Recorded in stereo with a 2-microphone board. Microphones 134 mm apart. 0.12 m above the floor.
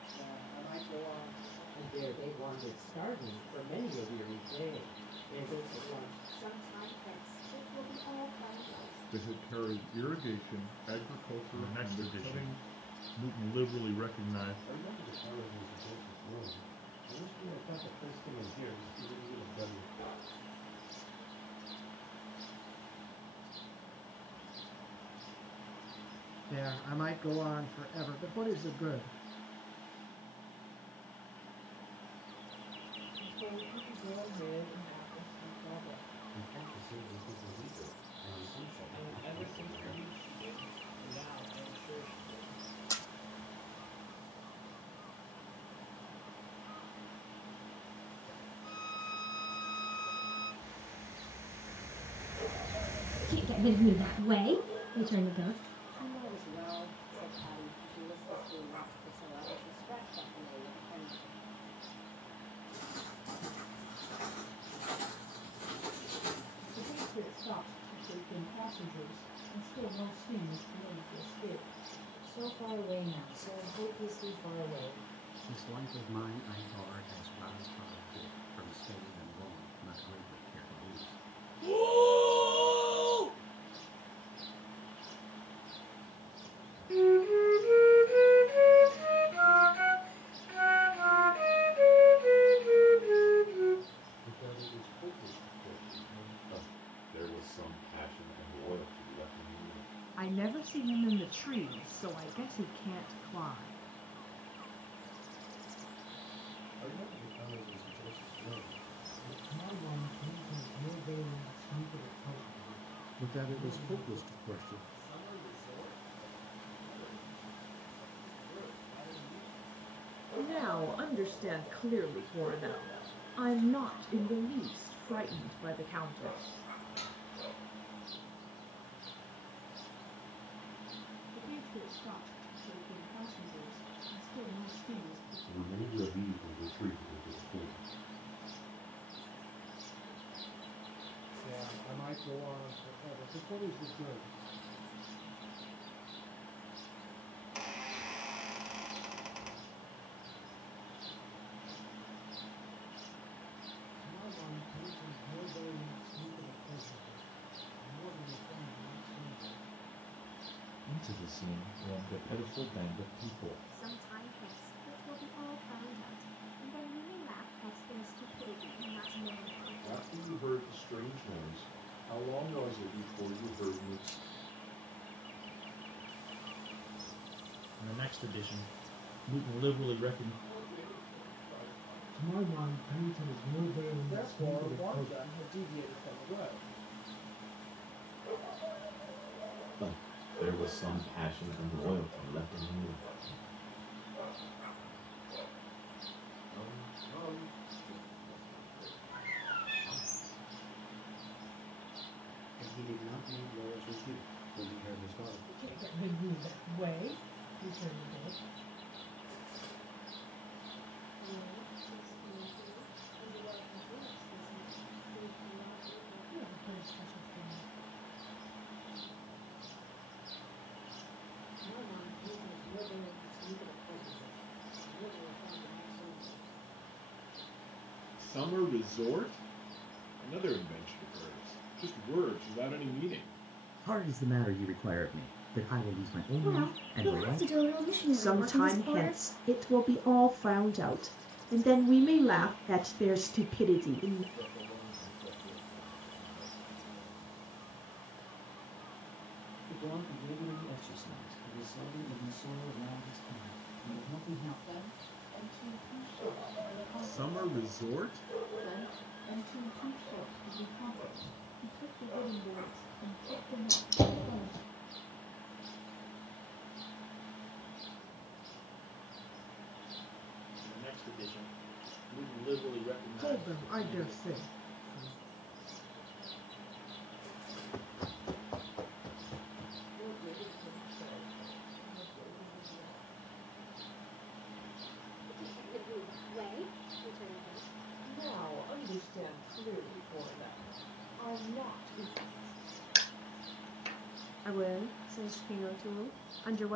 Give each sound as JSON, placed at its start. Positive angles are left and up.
{"t": 0.1, "sound": "a man speaking", "side_deg": 80, "distance_m": 6.0}
{"t": 1.8, "sound": "a woman speaking", "side_deg": 50, "distance_m": 4.5}
{"t": 6.3, "sound": "a woman speaking", "side_deg": 55, "distance_m": 5.0}
{"t": 9.1, "sound": "a man speaking", "side_deg": 25, "distance_m": 1.9}
{"t": 11.6, "sound": "a man speaking", "side_deg": 20, "distance_m": 1.1}
{"t": 14.7, "sound": "a man speaking", "side_deg": 70, "distance_m": 5.0}
{"t": 20.0, "sound": "knocking", "side_deg": 75, "distance_m": 6.0}
{"t": 26.5, "sound": "a man speaking", "side_deg": 10, "distance_m": 1.2}
{"t": 33.2, "sound": "a woman speaking", "side_deg": 55, "distance_m": 5.5}
{"t": 36.3, "sound": "a man speaking", "side_deg": -15, "distance_m": 5.5}
{"t": 38.9, "sound": "a woman speaking", "side_deg": 60, "distance_m": 3.0}
{"t": 42.9, "sound": "a camera shutter", "side_deg": 25, "distance_m": 0.7}
{"t": 48.6, "sound": "a violin", "side_deg": 35, "distance_m": 0.7}
{"t": 50.6, "sound": "a whoosh", "side_deg": -20, "distance_m": 0.9}
{"t": 53.2, "sound": "a woman speaking", "side_deg": -30, "distance_m": 1.6}
{"t": 56.0, "sound": "a woman speaking", "side_deg": 0, "distance_m": 4.5}
{"t": 62.7, "sound": "writing", "side_deg": 75, "distance_m": 4.5}
{"t": 66.8, "sound": "a woman speaking", "side_deg": 70, "distance_m": 3.5}
{"t": 72.3, "sound": "a woman speaking", "side_deg": 25, "distance_m": 3.5}
{"t": 75.5, "sound": "a man speaking", "side_deg": 5, "distance_m": 1.3}
{"t": 81.6, "sound": "a scream", "side_deg": 40, "distance_m": 1.5}
{"t": 86.9, "sound": "a flute", "side_deg": -10, "distance_m": 1.2}
{"t": 94.2, "sound": "a man speaking", "side_deg": 75, "distance_m": 6.0}
{"t": 96.5, "sound": "a man speaking", "side_deg": 80, "distance_m": 6.0}
{"t": 100.2, "sound": "a woman speaking", "side_deg": 10, "distance_m": 1.1}
{"t": 106.8, "sound": "a man speaking", "side_deg": -25, "distance_m": 3.5}
{"t": 109.4, "sound": "a man speaking", "side_deg": 60, "distance_m": 7.0}
{"t": 113.2, "sound": "a man speaking", "side_deg": -25, "distance_m": 1.3}
{"t": 114.9, "sound": "a man speaking", "side_deg": 55, "distance_m": 6.5}
{"t": 120.4, "sound": "a woman speaking", "side_deg": -10, "distance_m": 1.2}
{"t": 127.0, "sound": "dishes clattering", "side_deg": 50, "distance_m": 1.5}
{"t": 131.3, "sound": "a woman speaking", "side_deg": -35, "distance_m": 1.9}
{"t": 135.5, "sound": "a man speaking", "side_deg": 55, "distance_m": 4.0}
{"t": 141.4, "sound": "a man speaking", "side_deg": -10, "distance_m": 2.5}
{"t": 147.4, "sound": "a squeak", "side_deg": -5, "distance_m": 1.5}
{"t": 154.0, "sound": "a man speaking", "side_deg": 35, "distance_m": 5.0}
{"t": 160.9, "sound": "a man speaking", "side_deg": 30, "distance_m": 2.5}
{"t": 163.7, "sound": "a woman speaking", "side_deg": 15, "distance_m": 1.1}
{"t": 169.8, "sound": "a man speaking", "side_deg": 60, "distance_m": 4.5}
{"t": 174.1, "sound": "a splash", "side_deg": -10, "distance_m": 4.5}
{"t": 177.8, "sound": "a man speaking", "side_deg": -35, "distance_m": 1.4}
{"t": 180.4, "sound": "a woman speaking", "side_deg": 60, "distance_m": 5.0}
{"t": 182.1, "sound": "a man speaking", "side_deg": -25, "distance_m": 1.9}
{"t": 184.1, "sound": "a woman speaking", "side_deg": 45, "distance_m": 2.0}
{"t": 189.8, "sound": "a man speaking", "side_deg": -5, "distance_m": 2.5}
{"t": 196.5, "sound": "a man speaking", "side_deg": 50, "distance_m": 7.5}
{"t": 199.1, "sound": "a bird", "side_deg": 85, "distance_m": 4.0}
{"t": 202.6, "sound": "a man speaking", "side_deg": -5, "distance_m": 3.0}
{"t": 205.5, "sound": "a woman speaking", "side_deg": -30, "distance_m": 3.0}
{"t": 211.2, "sound": "a woman speaking", "side_deg": 55, "distance_m": 6.5}
{"t": 216.3, "sound": "a woman speaking", "side_deg": -50, "distance_m": 2.5}
{"t": 221.6, "sound": "a man speaking", "side_deg": 50, "distance_m": 5.0}
{"t": 228.2, "sound": "a man speaking", "side_deg": 10, "distance_m": 2.5}
{"t": 233.9, "sound": "a man speaking", "side_deg": -20, "distance_m": 1.2}
{"t": 236.4, "sound": "a woman speaking", "side_deg": -20, "distance_m": 1.4}
{"t": 238.1, "sound": "a woman speaking", "side_deg": -5, "distance_m": 1.3}
{"t": 244.3, "sound": "a man speaking", "side_deg": 55, "distance_m": 4.5}
{"t": 249.7, "sound": "a man speaking", "side_deg": 40, "distance_m": 3.5}
{"t": 254.7, "sound": "a woman speaking", "side_deg": 40, "distance_m": 6.5}
{"t": 257.0, "sound": "a man speaking", "side_deg": -25, "distance_m": 1.1}
{"t": 258.6, "sound": "a woman speaking", "side_deg": 70, "distance_m": 5.5}
{"t": 263.7, "sound": "a gunshot", "side_deg": 25, "distance_m": 1.1}
{"t": 270.6, "sound": "a man speaking", "side_deg": 10, "distance_m": 5.0}
{"t": 273.2, "sound": "a woman speaking", "side_deg": 5, "distance_m": 1.4}
{"t": 277.7, "sound": "running footsteps", "side_deg": 20, "distance_m": 0.6}
{"t": 280.0, "sound": "a woman speaking", "side_deg": 35, "distance_m": 2.5}
{"t": 285.3, "sound": "a woman speaking", "side_deg": -5, "distance_m": 5.0}
{"t": 288.0, "sound": "a woman speaking", "side_deg": 50, "distance_m": 4.5}
{"t": 292.2, "sound": "a crack", "side_deg": -50, "distance_m": 2.0}
{"t": 294.4, "sound": "a woman speaking", "side_deg": 5, "distance_m": 1.2}